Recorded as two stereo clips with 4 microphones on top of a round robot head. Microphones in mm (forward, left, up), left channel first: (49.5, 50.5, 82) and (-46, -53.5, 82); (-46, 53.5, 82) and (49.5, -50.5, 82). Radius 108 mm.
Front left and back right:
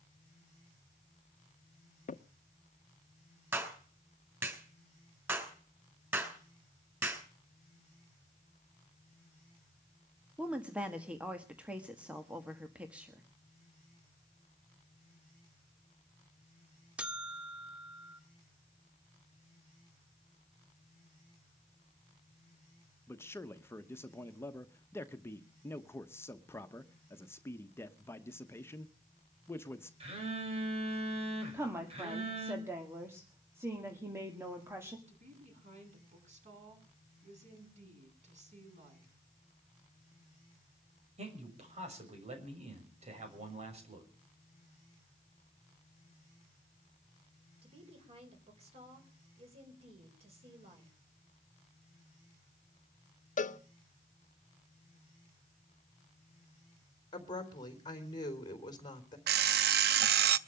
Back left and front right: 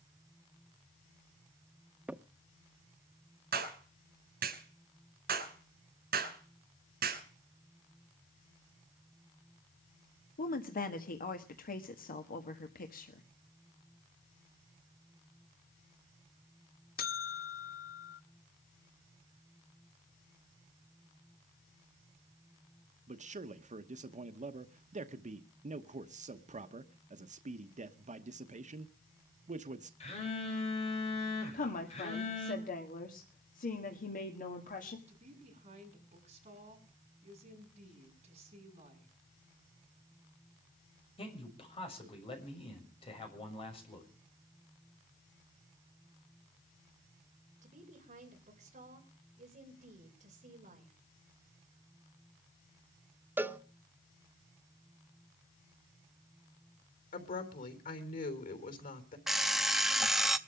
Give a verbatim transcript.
Woman's vanity always betrays itself over her picture. But surely, for a disappointed lover, there could be no course so proper as a speedy death by dissipation, which would... Come, my friend, said Danglars, seeing that he made no impression. To be behind a bookstall is indeed to see life. Can't you possibly let me in to have one last look? To be behind a bookstall is indeed to see life. Abruptly, I knew it was not that.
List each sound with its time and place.
2.1 s a crack: 35° left, 0.7 m
3.5 s a clap: 55° right, 6 m
10.4 s a woman speaking: 145° left, 1.5 m
17.0 s a buzzer: 145° left, 2.0 m
23.1 s a man speaking: 25° right, 1.1 m
30.0 s a phone buzzing: straight behind, 5 m
31.5 s a woman speaking: 155° left, 2.5 m
35.1 s a woman speaking: 95° right, 7.5 m
41.2 s a man speaking: 175° right, 6.5 m
47.6 s a woman speaking: 85° right, 5 m
53.4 s a cowbell: 30° left, 1.0 m
57.1 s a woman speaking: 110° left, 3.5 m
59.3 s an alarm clock: 135° right, 0.6 m